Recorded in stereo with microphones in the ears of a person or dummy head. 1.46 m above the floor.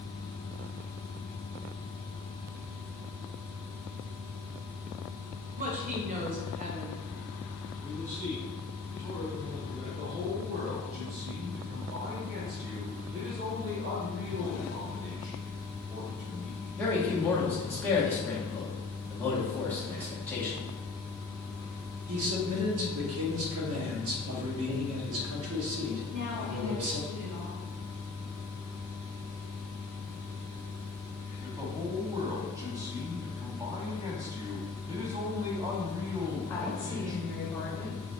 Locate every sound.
5.6 s a woman speaking: 35° right (ahead or behind), 0.8 m
7.8 s a man speaking: 20° left (ahead or behind), 1.1 m
9.8 s a man speaking: 50° right (ahead or behind), 1.4 m
16.8 s a man speaking: 15° left (ahead or behind), 1.2 m
22.1 s a man speaking: 75° right (ahead or behind), 1.1 m
26.0 s a woman speaking: 65° right (ahead or behind), 1.8 m
31.4 s a man speaking: 20° right (ahead or behind), 1.1 m
36.5 s a woman speaking: 15° left (ahead or behind), 1.3 m